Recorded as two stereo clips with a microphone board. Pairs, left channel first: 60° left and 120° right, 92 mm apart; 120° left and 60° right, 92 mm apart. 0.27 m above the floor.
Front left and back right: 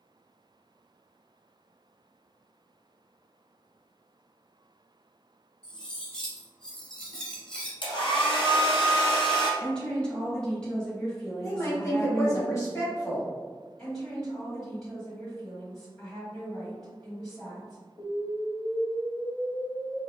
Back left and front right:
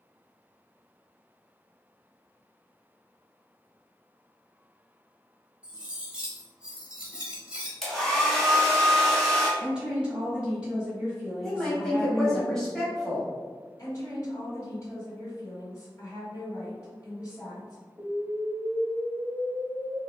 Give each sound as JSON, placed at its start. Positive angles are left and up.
{"t": 5.6, "sound": "cutlery clinking", "azimuth_deg": -5, "distance_m": 0.7}
{"t": 7.8, "sound": "a hair dryer", "azimuth_deg": 35, "distance_m": 0.9}
{"t": 9.6, "sound": "a woman speaking", "azimuth_deg": -5, "distance_m": 1.0}
{"t": 11.4, "sound": "a woman speaking", "azimuth_deg": 45, "distance_m": 1.3}
{"t": 13.8, "sound": "a woman speaking", "azimuth_deg": 140, "distance_m": 1.8}
{"t": 18.0, "sound": "an explosion", "azimuth_deg": 40, "distance_m": 0.8}